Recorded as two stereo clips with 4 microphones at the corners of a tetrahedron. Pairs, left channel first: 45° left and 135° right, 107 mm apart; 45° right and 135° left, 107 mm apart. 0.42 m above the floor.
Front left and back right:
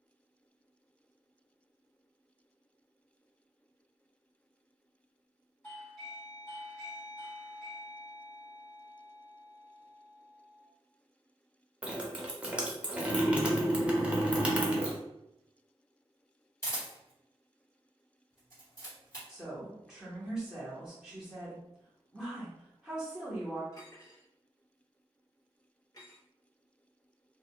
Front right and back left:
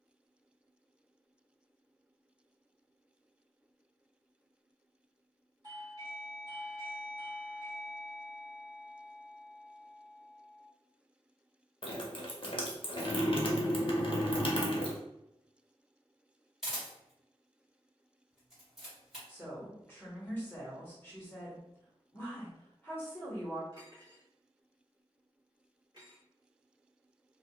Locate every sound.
5.6 s a doorbell: 100° left, 1.8 m
11.8 s dripping: 55° right, 0.5 m
16.6 s a camera shutter: 50° left, 1.5 m
19.3 s a woman speaking: 60° right, 1.0 m
23.7 s cutlery clinking: 95° left, 1.0 m